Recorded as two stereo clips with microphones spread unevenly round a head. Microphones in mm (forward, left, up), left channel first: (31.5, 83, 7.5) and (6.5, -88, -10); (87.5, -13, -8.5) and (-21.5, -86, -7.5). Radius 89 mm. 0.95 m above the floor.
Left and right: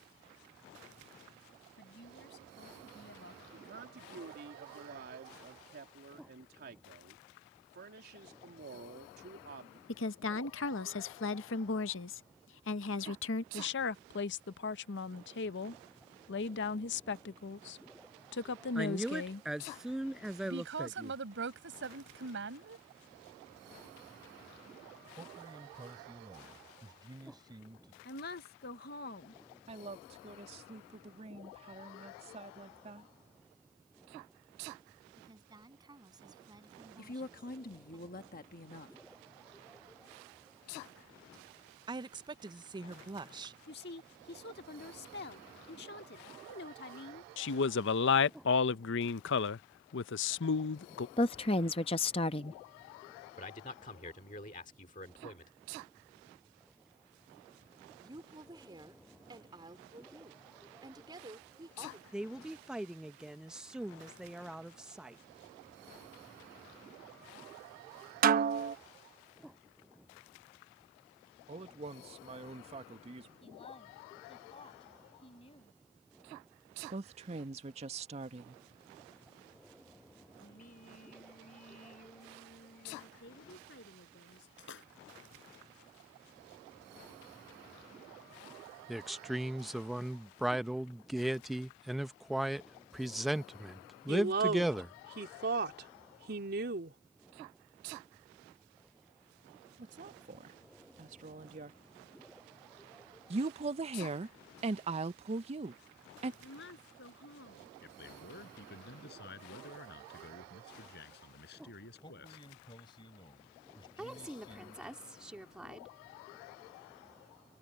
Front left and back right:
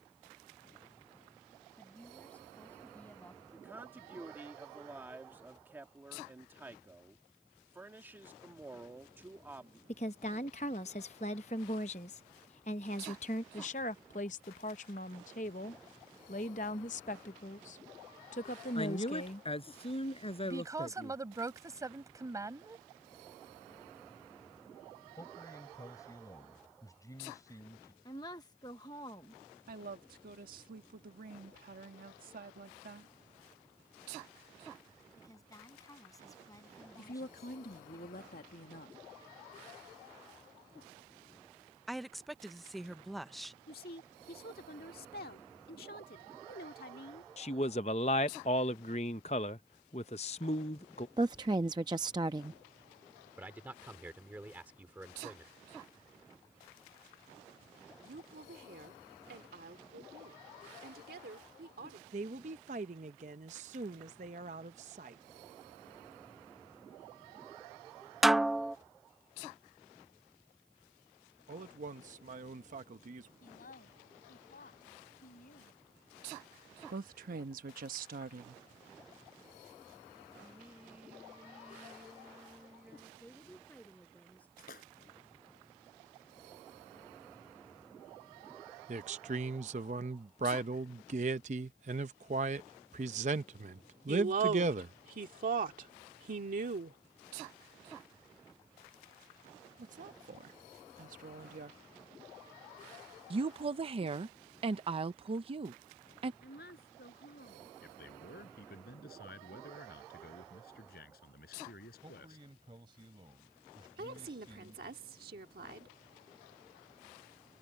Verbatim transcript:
Contiguity of the lives of Kepler and Tycho furnishes a moral too obvious. Because Don Carlos has fled from Borges and has returned. The sheriff placed the parchment on the table, laid down his spectacles, took up the nosegay. I knew it as soon as I looked at you. Because her mother broke the seventh commandment? I must go home. I love to go to sleep with the rain pattering outside like that. If you are kind to me, you will let that be enough. I had expected to see her blush. You see, he's sort of under a spell. Enchanted. You know what I mean? She was of a light olive green color with a smooth... Both trains were just starting. But I did not come here to merely ask you for employment. You pull the hair, and I'll pull you. And together, we are... They will be fighting again as soon as they are out of sight. All at once, my own faculties... He lied. He thought. He knew. Both trains were just starting. The extremes of unbridled gaiety and of quiet presentiment lived he loved, together. He thought. He knew. What's that for? asked Roland York. You pull the hair, and I'll pull you. And we must go home. If they were, he could then decide whether or not to go with Mister Jenks on the mysterious quest. I have seen the princess, she replied.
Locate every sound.
1.8 s a woman speaking: 115° left
3.5 s a man speaking: 70° right
9.9 s a woman speaking: 80° left
13.5 s a woman speaking: 70° left
18.8 s a man speaking: 10° right
20.4 s a woman speaking: 80° right
25.1 s a man speaking: 30° right
28.1 s a woman speaking: 90° left
29.7 s a woman speaking: 155° right
35.2 s a woman speaking: 30° right
37.0 s a woman speaking: 45° left
41.9 s a woman speaking: 55° right
43.7 s a woman speaking: 55° left
47.4 s a man speaking: 80° left
51.2 s a woman speaking: 145° left
53.4 s a man speaking: 135° left
58.0 s a woman speaking: 165° right
62.1 s a woman speaking: straight behind
68.2 s a snare drum: 55° right
71.5 s a man speaking: 145° right
73.4 s a woman speaking: 25° left
76.9 s a woman speaking: 150° right
80.4 s singing: 130° left
83.2 s a woman speaking: 115° left
84.6 s a splash: 70° left
88.9 s a man speaking: 175° left
94.1 s a woman speaking: 135° right
99.8 s a woman speaking: 140° right
103.3 s a woman speaking: 125° right
106.4 s a woman speaking: 65° left
107.8 s a man speaking: 55° left
112.0 s a man speaking: 150° left
114.0 s a woman speaking: 175° left